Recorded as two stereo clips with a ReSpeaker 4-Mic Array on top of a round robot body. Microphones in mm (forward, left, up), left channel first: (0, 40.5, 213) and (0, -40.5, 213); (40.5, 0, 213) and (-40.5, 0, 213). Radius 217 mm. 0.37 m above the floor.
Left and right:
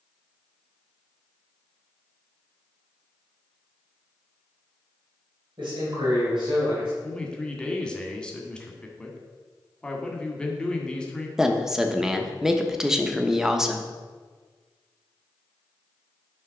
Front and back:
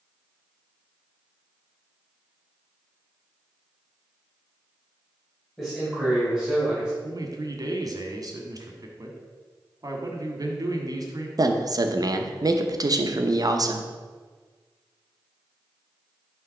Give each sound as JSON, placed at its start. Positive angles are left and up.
{"t": 5.6, "sound": "a man speaking", "azimuth_deg": -90, "distance_m": 3.5}
{"t": 7.0, "sound": "a man speaking", "azimuth_deg": 165, "distance_m": 1.9}
{"t": 11.4, "sound": "a man speaking", "azimuth_deg": -170, "distance_m": 1.0}